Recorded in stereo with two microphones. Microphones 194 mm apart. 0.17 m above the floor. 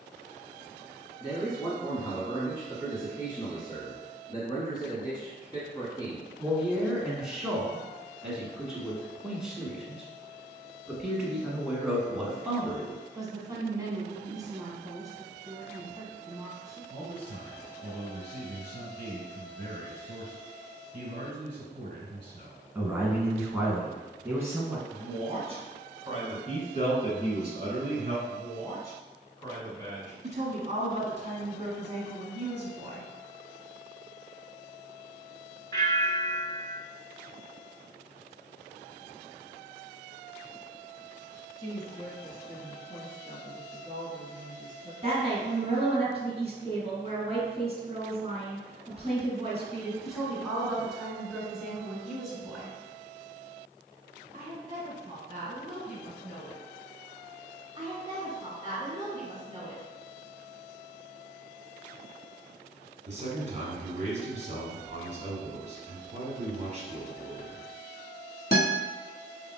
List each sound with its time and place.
1.2 s a man speaking: 25° left (ahead or behind), 1.4 m
6.4 s a man speaking: 5° right (ahead or behind), 1.3 m
13.2 s a woman speaking: 20° right (ahead or behind), 1.0 m
16.9 s a man speaking: 35° right (ahead or behind), 1.8 m
22.8 s a man speaking: 5° right (ahead or behind), 1.6 m
24.9 s a man speaking: 30° right (ahead or behind), 1.4 m
26.5 s a man speaking: 40° left (ahead or behind), 1.7 m
28.2 s a man speaking: 20° left (ahead or behind), 1.6 m
30.2 s a woman speaking: 35° right (ahead or behind), 1.4 m
35.7 s a bell: 20° left (ahead or behind), 0.9 m
41.6 s a woman speaking: 20° left (ahead or behind), 1.1 m
45.0 s a woman speaking: 35° right (ahead or behind), 1.5 m
50.0 s a woman speaking: centre (ahead or behind), 1.6 m
54.3 s a woman speaking: 35° right (ahead or behind), 1.9 m
57.8 s a woman speaking: 20° right (ahead or behind), 1.4 m
63.1 s a man speaking: 35° right (ahead or behind), 1.3 m
68.5 s a guitar: 55° left (ahead or behind), 1.3 m